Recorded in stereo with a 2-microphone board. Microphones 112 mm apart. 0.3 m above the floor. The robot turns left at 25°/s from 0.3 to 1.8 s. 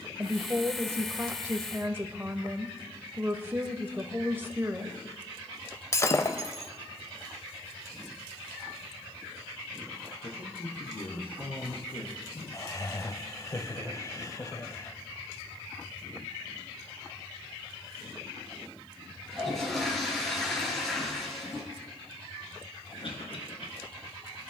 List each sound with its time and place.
0.2 s a woman speaking: 25° right (ahead or behind), 0.9 m; by 5.0 s 20° right (ahead or behind), 0.9 m
5.9 s breaking glass: 30° left (ahead or behind), 0.8 m
10.2 s a man speaking: 60° left (ahead or behind), 4 m
12.5 s laughter: 35° left (ahead or behind), 1.1 m
19.3 s a toilet flushing: 5° left (ahead or behind), 4 m
23.0 s a cough: 60° left (ahead or behind), 4.5 m